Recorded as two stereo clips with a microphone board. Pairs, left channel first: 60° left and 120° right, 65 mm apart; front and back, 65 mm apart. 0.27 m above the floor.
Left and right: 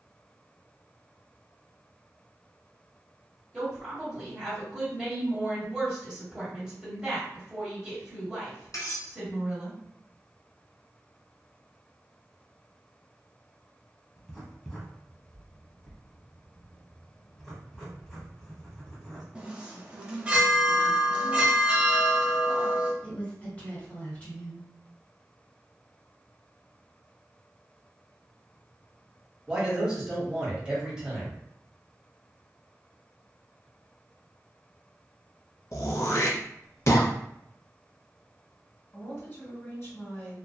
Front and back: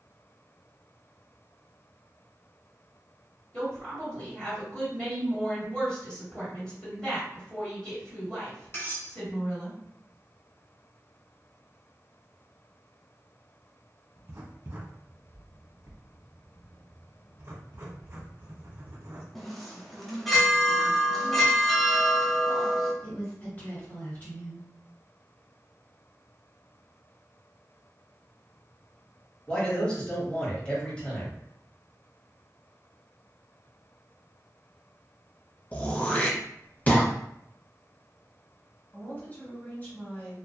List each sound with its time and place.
3.5 s a woman speaking: 55° right, 1.6 m
8.7 s cutlery clinking: 50° left, 1.5 m
14.2 s writing: 145° left, 1.1 m
19.4 s a chime: 80° right, 0.6 m
23.0 s a woman speaking: 25° left, 1.4 m
29.5 s a man speaking: 55° right, 1.1 m
35.7 s throat clearing: 60° left, 0.5 m
38.9 s a woman speaking: 45° left, 1.9 m